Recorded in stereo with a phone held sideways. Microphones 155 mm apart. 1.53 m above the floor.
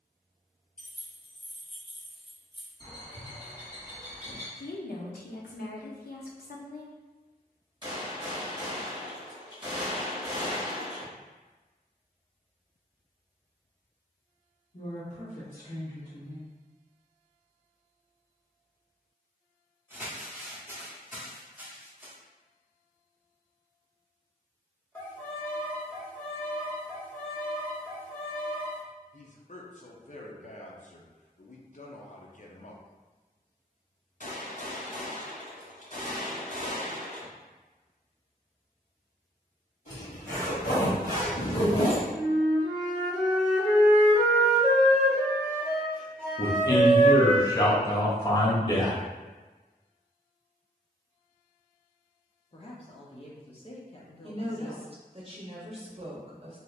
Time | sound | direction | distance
0.8 | keys jangling | 65° left (ahead or behind) | 1.7 m
2.8 | a bird | 35° left (ahead or behind) | 1.9 m
4.6 | a woman speaking | 75° left (ahead or behind) | 0.7 m
7.8 | a gunshot | 30° right (ahead or behind) | 1.1 m
14.7 | a woman speaking | 50° left (ahead or behind) | 1.0 m
19.9 | crumpling | 15° right (ahead or behind) | 1.1 m
24.9 | a violin | 15° left (ahead or behind) | 0.7 m
29.1 | a man speaking | 50° left (ahead or behind) | 0.6 m
34.2 | a gunshot | 55° left (ahead or behind) | 0.7 m
39.9 | a zipper | 65° left (ahead or behind) | 1.4 m
42.1 | a flute | 15° left (ahead or behind) | 0.9 m
46.4 | a man speaking | 25° left (ahead or behind) | 0.8 m
52.5 | a woman speaking | 40° left (ahead or behind) | 0.5 m
54.2 | a woman speaking | 40° right (ahead or behind) | 0.7 m